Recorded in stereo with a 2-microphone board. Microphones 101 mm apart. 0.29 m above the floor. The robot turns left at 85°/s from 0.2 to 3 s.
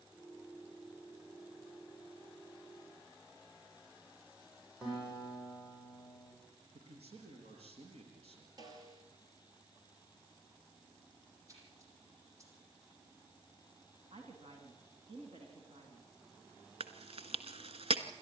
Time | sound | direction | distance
4.8 | a guitar | 5° right (ahead or behind) | 10 m
6.7 | a man speaking | 75° right (ahead or behind) | 5 m
8.6 | a snare drum | 40° right (ahead or behind) | 4 m
11.5 | a splash | 30° right (ahead or behind) | 6.5 m
14.1 | a man speaking | 65° right (ahead or behind) | 3 m
16.8 | chewing | 75° right (ahead or behind) | 1.3 m